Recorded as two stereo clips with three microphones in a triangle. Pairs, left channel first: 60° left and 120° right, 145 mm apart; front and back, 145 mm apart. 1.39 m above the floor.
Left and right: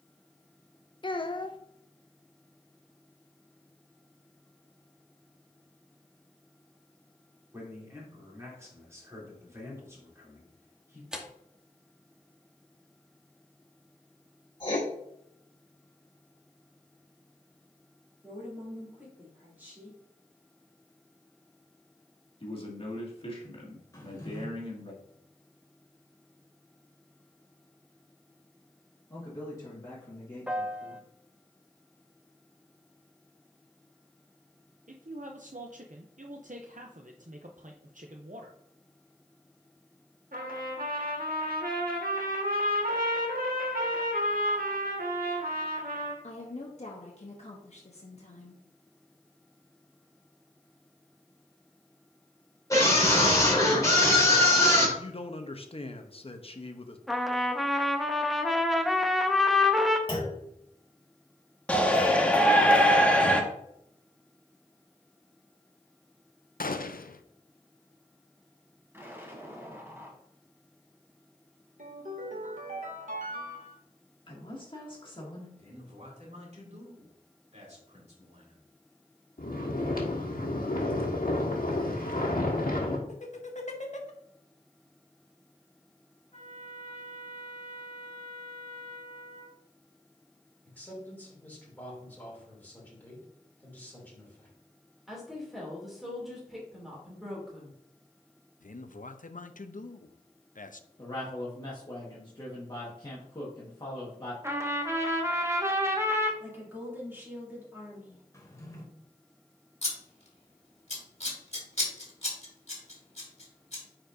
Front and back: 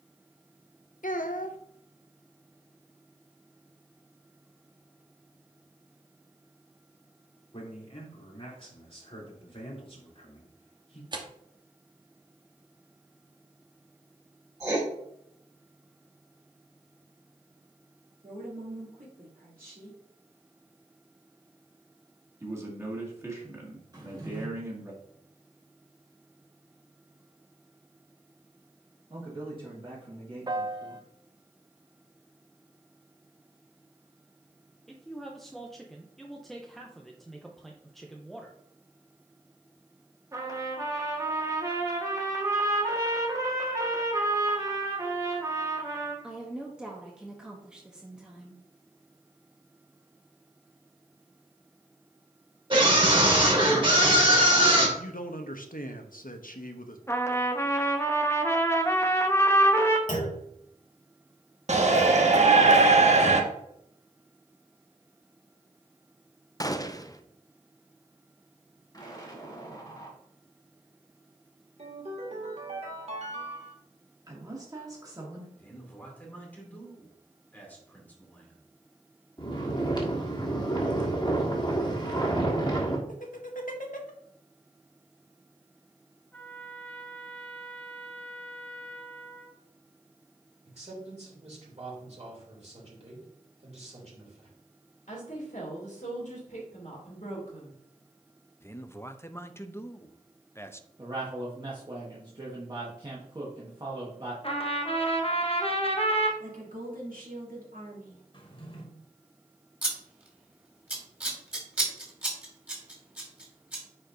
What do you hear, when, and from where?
1.0 s a child speaking: 5° left, 0.7 m
7.5 s a man speaking: 50° right, 3 m
11.1 s tearing paper: 160° left, 0.9 m
14.6 s writing: 115° left, 3 m
18.2 s a woman speaking: 165° left, 2.5 m
22.4 s a man speaking: 110° left, 2 m
23.9 s a drawer: 120° left, 1.9 m
29.1 s a man speaking: 125° left, 1.6 m
30.5 s a piano: 165° left, 0.5 m
34.9 s a man speaking: 90° right, 0.6 m
40.3 s a trumpet: 115° right, 1.5 m
46.2 s a woman speaking: 95° left, 0.9 m
52.7 s a scream: 130° left, 3.5 m
55.0 s a man speaking: 10° left, 0.9 m
57.1 s a trumpet: 30° right, 0.7 m
60.1 s a clunk: 10° left, 2.5 m
61.7 s a shout: 140° left, 1.4 m
66.6 s a gunshot: 65° left, 0.5 m
68.9 s an explosion: 50° right, 1.7 m
71.8 s a ringtone: 145° right, 2 m
74.3 s a woman speaking: 115° left, 2 m
75.6 s a man speaking: 80° right, 2.5 m
79.4 s snoring: 60° left, 1.5 m
83.1 s laughter: 20° left, 1.4 m
86.3 s a trumpet: 75° left, 1.3 m
90.7 s a man speaking: 140° left, 3 m
95.1 s a woman speaking: 30° right, 2.5 m
98.6 s a man speaking: 75° left, 0.6 m
101.0 s a man speaking: 120° left, 1.5 m
104.4 s a trumpet: 45° right, 1.0 m
106.4 s a woman speaking: 165° left, 2.5 m
108.3 s a drawer: 10° left, 1.3 m
109.8 s scissors: 100° left, 2.5 m